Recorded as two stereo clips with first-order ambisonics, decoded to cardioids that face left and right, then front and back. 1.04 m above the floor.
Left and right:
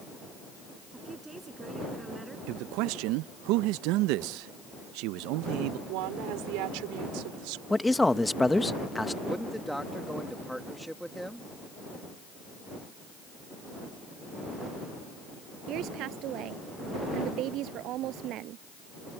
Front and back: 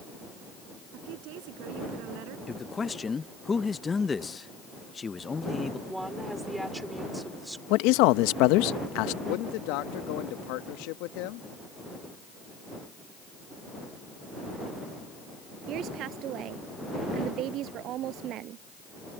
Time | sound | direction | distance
0.9 | a woman speaking | 170° right | ?
2.5 | a man speaking | 75° right | ?
5.9 | a woman speaking | 95° right | ?
7.7 | a man speaking | 5° left | ?
9.2 | a man speaking | straight ahead | ?
15.7 | a woman speaking | 135° right | ?